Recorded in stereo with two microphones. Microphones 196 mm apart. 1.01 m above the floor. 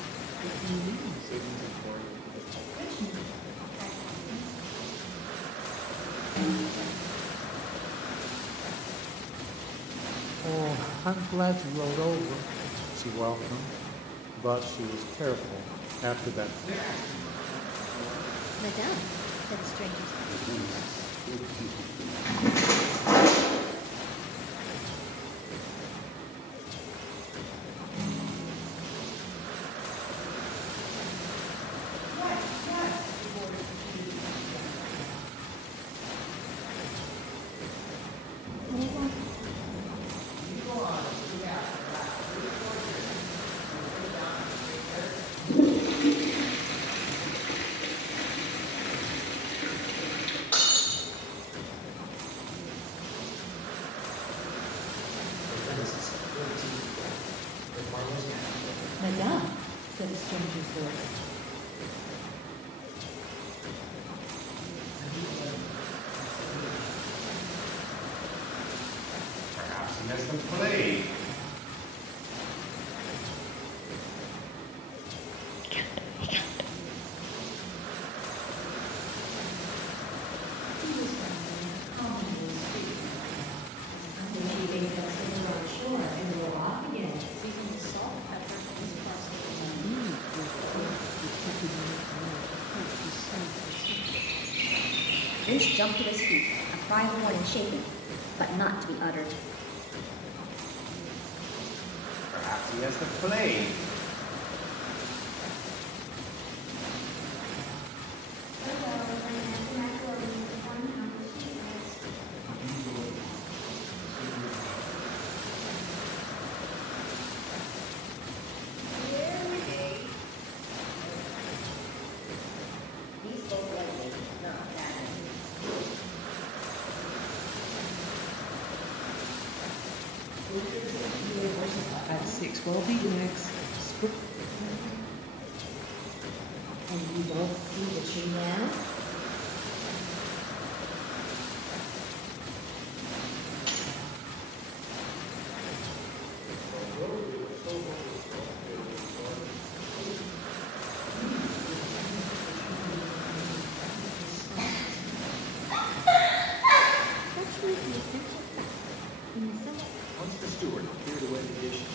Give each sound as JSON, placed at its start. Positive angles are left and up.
{"t": 0.4, "sound": "a man speaking", "side_deg": -45, "distance_m": 1.1}
{"t": 2.8, "sound": "a woman speaking", "side_deg": 5, "distance_m": 4.5}
{"t": 6.4, "sound": "a snare drum", "side_deg": 45, "distance_m": 3.5}
{"t": 10.4, "sound": "a man speaking", "side_deg": -20, "distance_m": 0.8}
{"t": 16.6, "sound": "a woman speaking", "side_deg": 0, "distance_m": 6.5}
{"t": 18.6, "sound": "a woman speaking", "side_deg": 50, "distance_m": 0.6}
{"t": 20.3, "sound": "a man speaking", "side_deg": 20, "distance_m": 1.6}
{"t": 22.2, "sound": "a splash", "side_deg": 15, "distance_m": 1.5}
{"t": 27.9, "sound": "a guitar", "side_deg": -30, "distance_m": 5.0}
{"t": 32.1, "sound": "a woman speaking", "side_deg": 25, "distance_m": 4.0}
{"t": 38.5, "sound": "a child speaking", "side_deg": -25, "distance_m": 0.6}
{"t": 40.3, "sound": "a woman speaking", "side_deg": -15, "distance_m": 5.5}
{"t": 45.4, "sound": "a toilet flushing", "side_deg": 60, "distance_m": 1.8}
{"t": 50.5, "sound": "breaking glass", "side_deg": 10, "distance_m": 6.5}
{"t": 55.5, "sound": "a man speaking", "side_deg": 20, "distance_m": 4.0}
{"t": 59.0, "sound": "a woman speaking", "side_deg": -30, "distance_m": 1.1}
{"t": 65.0, "sound": "a man speaking", "side_deg": 60, "distance_m": 5.5}
{"t": 69.6, "sound": "a man speaking", "side_deg": 0, "distance_m": 4.5}
{"t": 75.6, "sound": "whispering", "side_deg": 40, "distance_m": 0.6}
{"t": 80.8, "sound": "a woman speaking", "side_deg": 70, "distance_m": 4.0}
{"t": 84.3, "sound": "a woman speaking", "side_deg": -40, "distance_m": 4.0}
{"t": 87.4, "sound": "a woman speaking", "side_deg": 65, "distance_m": 2.0}
{"t": 89.8, "sound": "a woman speaking", "side_deg": 20, "distance_m": 0.6}
{"t": 93.7, "sound": "a bird", "side_deg": -10, "distance_m": 3.5}
{"t": 95.5, "sound": "a woman speaking", "side_deg": 55, "distance_m": 1.3}
{"t": 102.3, "sound": "a man speaking", "side_deg": 10, "distance_m": 2.0}
{"t": 108.6, "sound": "a woman speaking", "side_deg": 15, "distance_m": 7.5}
{"t": 112.5, "sound": "a man speaking", "side_deg": 30, "distance_m": 5.5}
{"t": 118.9, "sound": "a woman speaking", "side_deg": 45, "distance_m": 2.0}
{"t": 123.2, "sound": "a woman speaking", "side_deg": 35, "distance_m": 1.8}
{"t": 125.6, "sound": "a whoosh", "side_deg": -5, "distance_m": 4.5}
{"t": 130.5, "sound": "a man speaking", "side_deg": -25, "distance_m": 7.5}
{"t": 132.1, "sound": "a woman speaking", "side_deg": 50, "distance_m": 1.1}
{"t": 134.2, "sound": "a child speaking", "side_deg": 60, "distance_m": 3.5}
{"t": 136.9, "sound": "a woman speaking", "side_deg": -25, "distance_m": 1.6}
{"t": 143.7, "sound": "keys jangling", "side_deg": -25, "distance_m": 1.2}
{"t": 146.7, "sound": "a man speaking", "side_deg": -15, "distance_m": 4.0}
{"t": 151.1, "sound": "a woman speaking", "side_deg": 30, "distance_m": 4.0}
{"t": 154.6, "sound": "a giggle", "side_deg": 5, "distance_m": 8.0}
{"t": 157.4, "sound": "a woman speaking", "side_deg": -40, "distance_m": 1.0}
{"t": 160.2, "sound": "a man speaking", "side_deg": 15, "distance_m": 2.0}